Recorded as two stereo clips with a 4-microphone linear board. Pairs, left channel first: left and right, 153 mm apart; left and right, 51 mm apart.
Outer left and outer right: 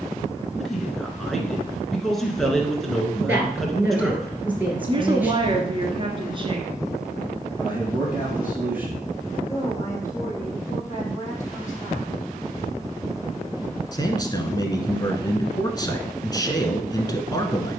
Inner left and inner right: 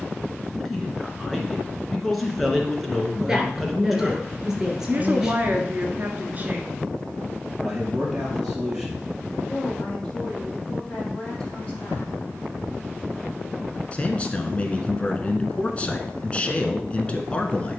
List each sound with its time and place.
0.6 s a man speaking: centre (ahead or behind), 1.7 m
3.3 s a woman speaking: 10° right (ahead or behind), 2.5 m
4.9 s a woman speaking: 35° right (ahead or behind), 1.7 m
7.6 s a man speaking: 10° right (ahead or behind), 3.5 m
9.5 s a woman speaking: 20° left (ahead or behind), 4.5 m
13.9 s a man speaking: 25° left (ahead or behind), 1.1 m